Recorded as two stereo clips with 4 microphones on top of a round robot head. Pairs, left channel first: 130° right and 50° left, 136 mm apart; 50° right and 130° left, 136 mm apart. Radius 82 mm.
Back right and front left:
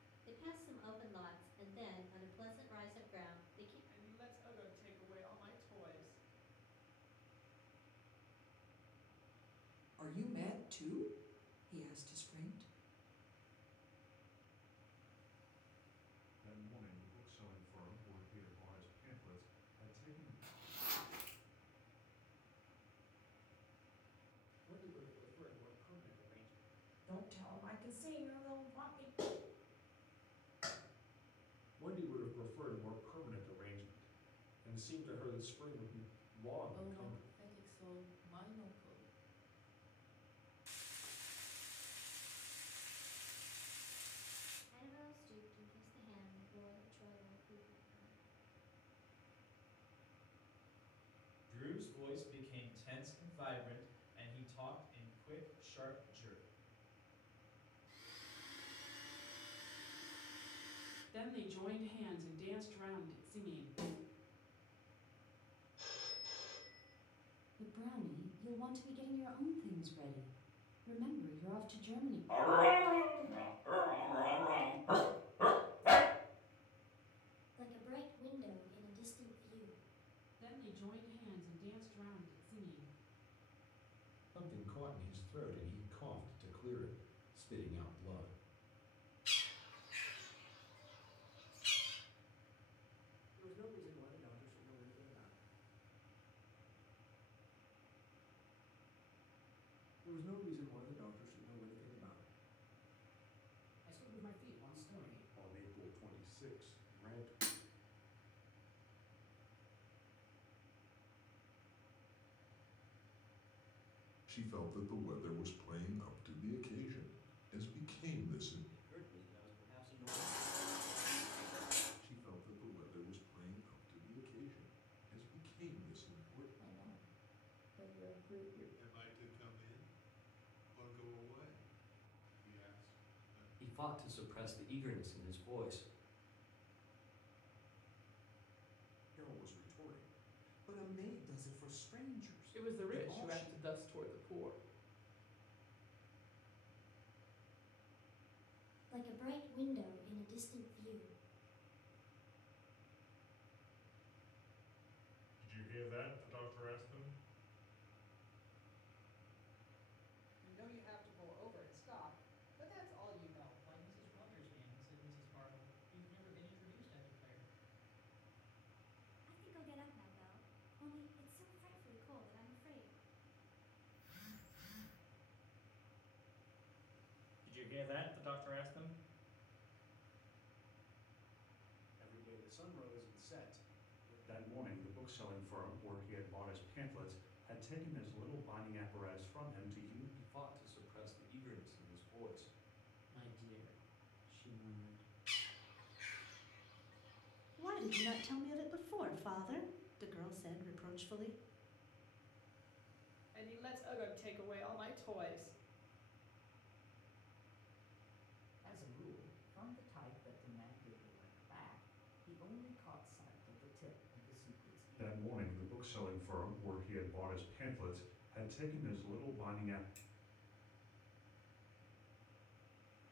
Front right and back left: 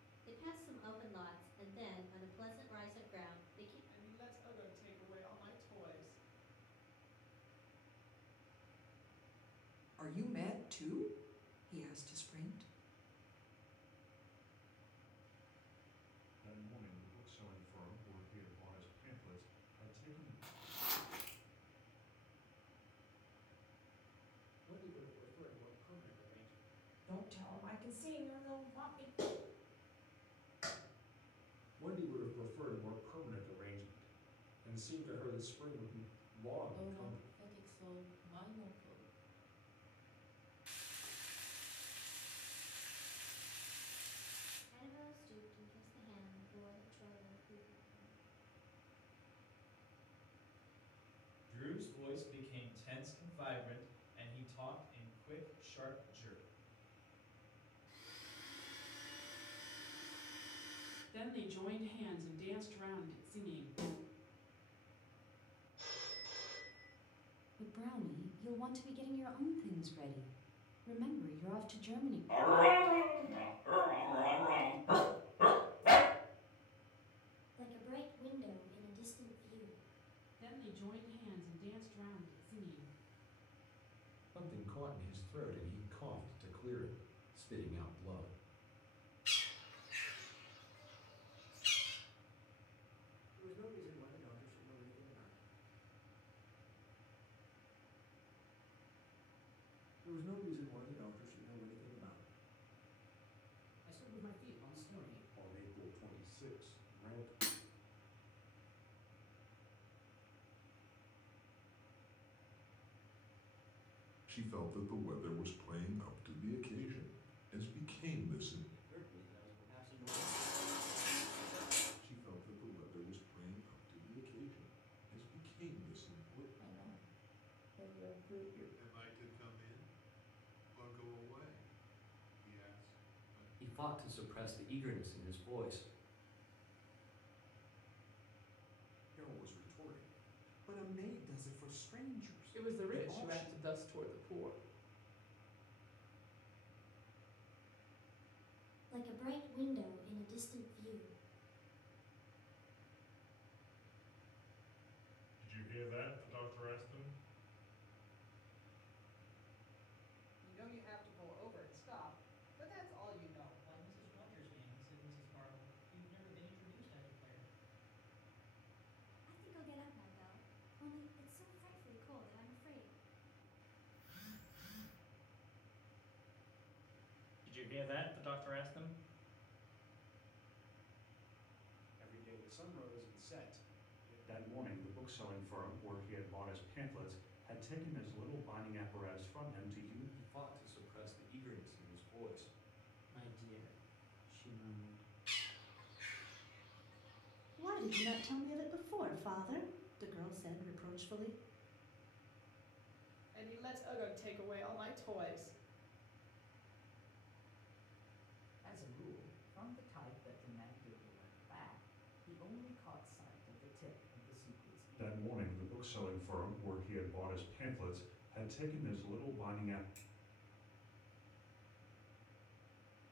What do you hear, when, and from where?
0.3 s a woman speaking: 5° right, 1.2 m
3.9 s a man speaking: 25° right, 0.8 m
10.0 s a woman speaking: 50° left, 0.8 m
16.4 s a man speaking: 25° right, 1.7 m
20.4 s a zipper: 40° left, 0.6 m
24.6 s a man speaking: 50° right, 1.6 m
27.1 s a woman speaking: 60° right, 1.8 m
29.2 s a clap: 55° right, 1.8 m
31.8 s a man speaking: 165° left, 1.1 m
36.7 s a woman speaking: 155° left, 1.0 m
40.7 s frying: 65° left, 0.8 m
44.7 s a woman speaking: 20° right, 1.8 m
51.5 s a man speaking: 35° right, 1.8 m
57.9 s a blender: 5° right, 0.9 m
61.1 s a woman speaking: 40° right, 1.5 m
63.8 s a snare drum: 95° right, 1.7 m
65.8 s a phone ringing: 95° right, 1.3 m
67.6 s a woman speaking: 35° left, 0.8 m
72.3 s a dog barking: 60° right, 0.9 m
77.6 s a woman speaking: 75° right, 1.5 m
80.4 s a woman speaking: 80° left, 1.2 m
84.3 s a man speaking: 140° right, 0.8 m
89.2 s a bird: 90° right, 1.3 m
93.4 s a man speaking: 40° right, 1.8 m
100.0 s a man speaking: 85° left, 1.0 m
103.8 s a man speaking: 60° right, 1.8 m
105.4 s a man speaking: 40° right, 0.7 m
107.4 s breaking glass: 35° left, 0.8 m
114.3 s a man speaking: 165° right, 0.7 m
118.7 s a man speaking: 135° left, 1.0 m
120.1 s a baby crying: 60° right, 1.2 m
122.0 s a man speaking: 135° left, 1.0 m
126.6 s a woman speaking: 25° left, 1.0 m
128.8 s a man speaking: 120° right, 1.0 m
133.6 s a man speaking: 100° right, 0.8 m
139.2 s a man speaking: 110° right, 0.7 m
142.5 s a woman speaking: 105° left, 0.7 m
148.9 s a woman speaking: 85° right, 1.2 m
155.4 s a man speaking: 40° right, 1.9 m
160.4 s a woman speaking: 120° right, 1.3 m
163.7 s a man speaking: 35° right, 1.9 m
169.3 s a woman speaking: 20° right, 0.7 m
173.9 s a phone buzzing: 40° right, 1.9 m
177.5 s a man speaking: 15° left, 0.7 m
182.0 s a man speaking: 130° right, 1.0 m
184.3 s a man speaking: 120° right, 1.2 m
190.2 s a man speaking: 90° right, 0.9 m
193.1 s a woman speaking: 35° left, 0.8 m
195.3 s a bird: 100° right, 0.5 m
197.6 s a woman speaking: 140° left, 0.7 m
203.3 s a man speaking: 115° left, 0.7 m
208.6 s a man speaking: 5° left, 1.5 m
215.0 s a man speaking: 25° right, 1.5 m
219.9 s a finger snap: 90° right, 1.5 m